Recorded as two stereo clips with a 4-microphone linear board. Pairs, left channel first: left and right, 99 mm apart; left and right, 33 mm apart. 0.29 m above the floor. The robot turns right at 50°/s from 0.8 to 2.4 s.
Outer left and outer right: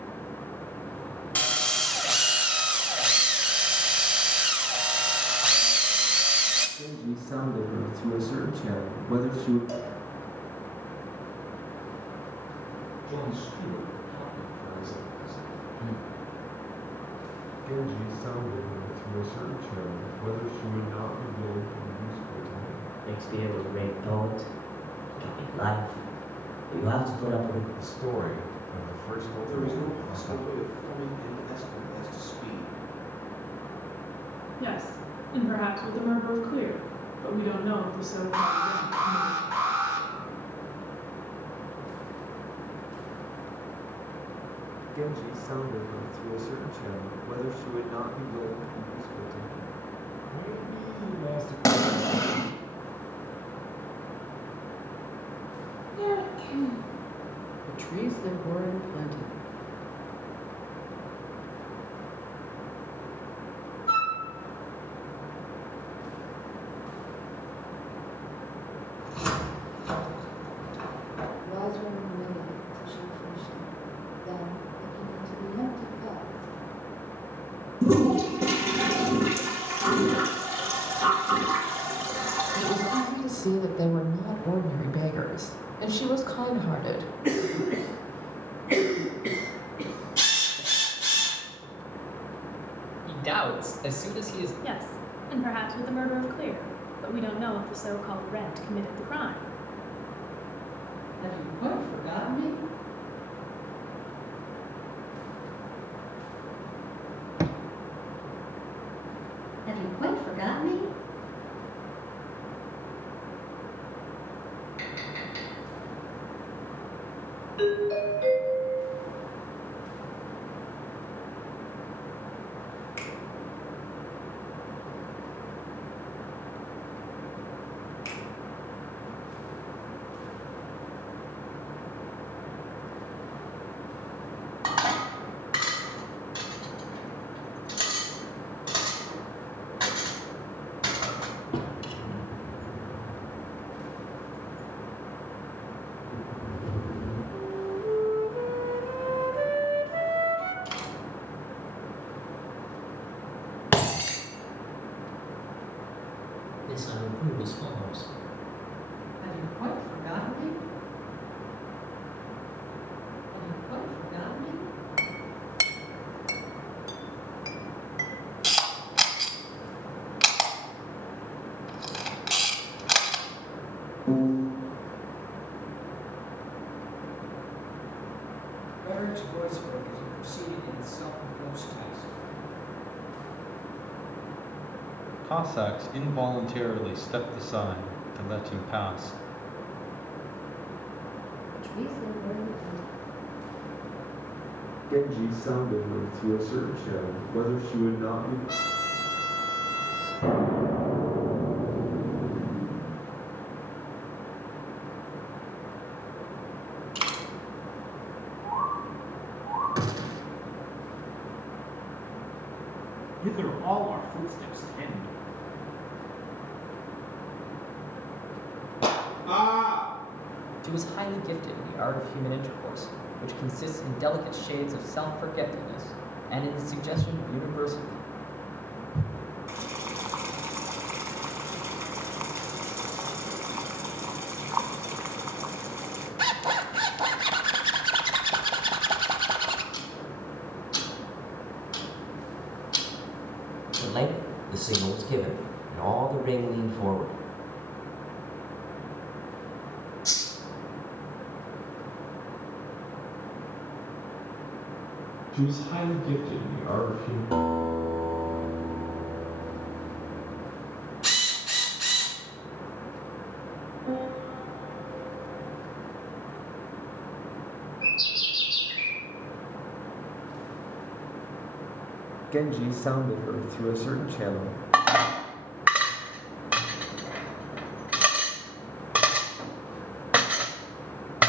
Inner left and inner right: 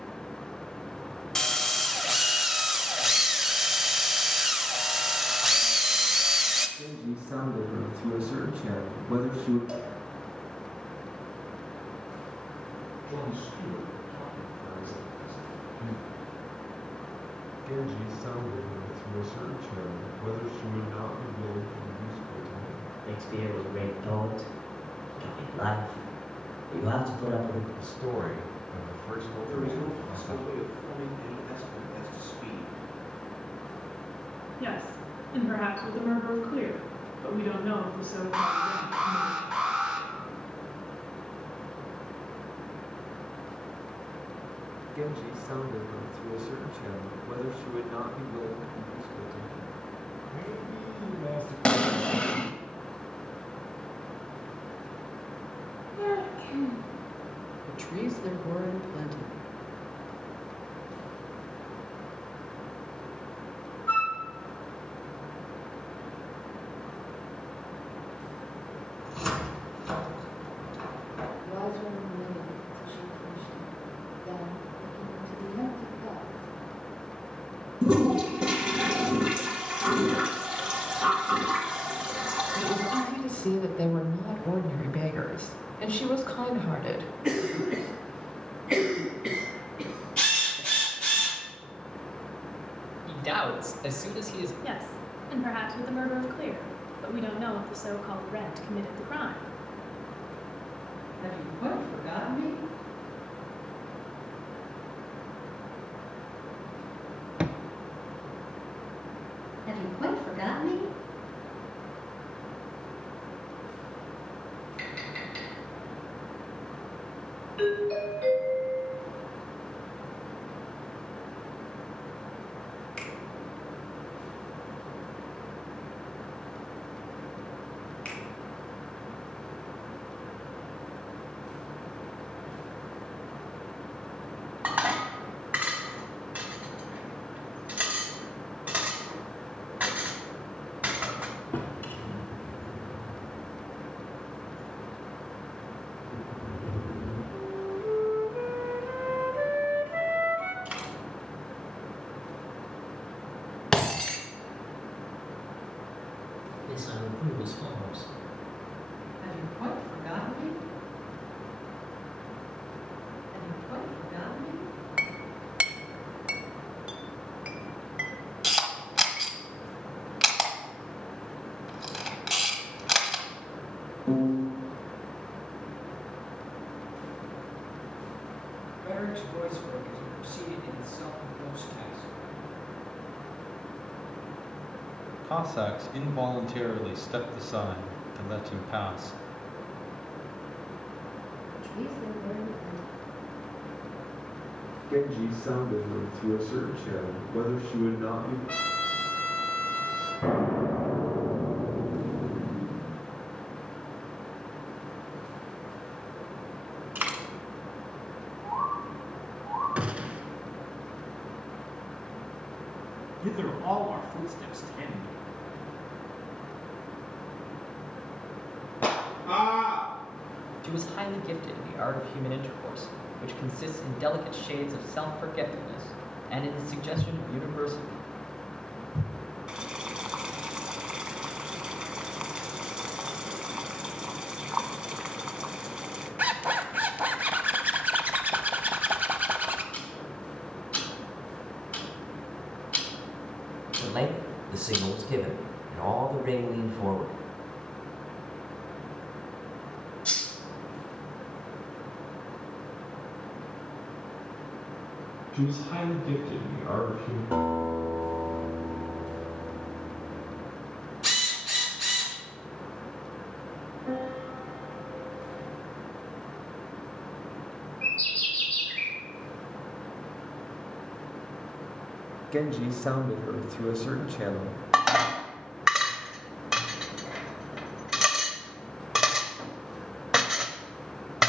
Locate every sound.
1.4 s a drill: 150° left, 0.6 m; by 6.7 s 160° right, 0.6 m
6.8 s a man speaking: 45° right (ahead or behind), 2.5 m
9.7 s a cowbell: 30° right (ahead or behind), 1.4 m
13.1 s a man speaking: 55° left (ahead or behind), 4.5 m
17.7 s a man speaking: 20° right (ahead or behind), 1.9 m
23.1 s a man speaking: 15° left (ahead or behind), 4 m
27.8 s a man speaking: 30° left (ahead or behind), 1.7 m
29.4 s a man speaking: 45° left (ahead or behind), 4.5 m
34.6 s a woman speaking: 40° left (ahead or behind), 2.5 m
38.3 s an alarm: 25° right (ahead or behind), 2.5 m
45.0 s a man speaking: 40° right (ahead or behind), 1.3 m
50.3 s a man speaking: 50° left (ahead or behind), 1.8 m
51.6 s an explosion: 35° left (ahead or behind), 0.6 m
56.0 s a child speaking: 70° left (ahead or behind), 1.6 m
57.7 s a woman speaking: 20° left (ahead or behind), 1.0 m
63.9 s a flute: 60° left (ahead or behind), 4.5 m
69.0 s a cupboard door: 10° left (ahead or behind), 1.4 m
71.4 s a woman speaking: 50° left (ahead or behind), 3 m
77.8 s a toilet flushing: 25° right (ahead or behind), 1.8 m
82.5 s a woman speaking: 40° left (ahead or behind), 1.1 m
87.2 s a cough: 25° right (ahead or behind), 2.5 m
90.2 s a drill: 30° left (ahead or behind), 4.5 m
93.1 s a man speaking: 10° left (ahead or behind), 1.4 m
94.6 s a woman speaking: 10° left (ahead or behind), 1.5 m
101.2 s a woman speaking: 50° left (ahead or behind), 5 m
107.4 s a thud: 35° right (ahead or behind), 0.6 m
109.7 s a woman speaking: 20° left (ahead or behind), 4 m
114.8 s tapping: 25° left (ahead or behind), 3 m
117.6 s a doorbell: 30° left (ahead or behind), 3.5 m
123.0 s a finger snap: 25° left (ahead or behind), 1.7 m
128.1 s a finger snap: 35° left (ahead or behind), 2.5 m
134.6 s dishes clattering: 55° right (ahead or behind), 1.4 m
141.5 s a drawer: 75° left (ahead or behind), 1.1 m
147.3 s a flute: 70° right (ahead or behind), 0.7 m
150.7 s a dropped coin: 50° right (ahead or behind), 1.8 m
153.7 s breaking glass: 20° left (ahead or behind), 1.9 m
156.7 s a man speaking: 40° right (ahead or behind), 3.5 m
159.2 s a woman speaking: 35° right (ahead or behind), 2.5 m
163.3 s a woman speaking: 60° left (ahead or behind), 4.5 m
165.0 s a clink: 40° right (ahead or behind), 0.7 m
168.4 s a camera shutter: centre (ahead or behind), 1.3 m
174.1 s a piano: 30° left (ahead or behind), 1.4 m
178.8 s a man speaking: 30° left (ahead or behind), 3 m
185.2 s a man speaking: 10° right (ahead or behind), 1.2 m
191.5 s a woman speaking: 10° left (ahead or behind), 3 m
194.9 s a man speaking: 25° left (ahead or behind), 4 m
198.5 s a trumpet: 40° left (ahead or behind), 1.7 m
200.2 s an explosion: 60° left (ahead or behind), 2.5 m
206.9 s a dropped coin: 65° right (ahead or behind), 1.3 m
208.4 s a bird: 45° left (ahead or behind), 5 m
209.8 s a gunshot: 40° right (ahead or behind), 0.5 m
213.2 s a man speaking: 20° right (ahead or behind), 2.0 m
218.8 s a scream: 65° left (ahead or behind), 3.5 m
220.6 s a man speaking: 35° left (ahead or behind), 1.1 m
227.0 s a thud: 25° right (ahead or behind), 2.5 m
229.5 s boiling: 30° right (ahead or behind), 0.7 m
236.2 s a zipper: 55° right (ahead or behind), 0.5 m
239.7 s ticking: 45° left (ahead or behind), 1.4 m
243.8 s a man speaking: 45° right (ahead or behind), 1.5 m
250.1 s a hiss: 35° left (ahead or behind), 0.8 m
255.3 s a man speaking: 55° left (ahead or behind), 2.5 m
257.3 s a guitar: 70° right (ahead or behind), 1.1 m
261.0 s a drill: 5° right (ahead or behind), 2.5 m
263.9 s a piano: 70° right (ahead or behind), 1.2 m
267.8 s a bird: 45° left (ahead or behind), 2 m
272.3 s a man speaking: 20° left (ahead or behind), 0.9 m
274.7 s dishes clattering: 15° right (ahead or behind), 0.7 m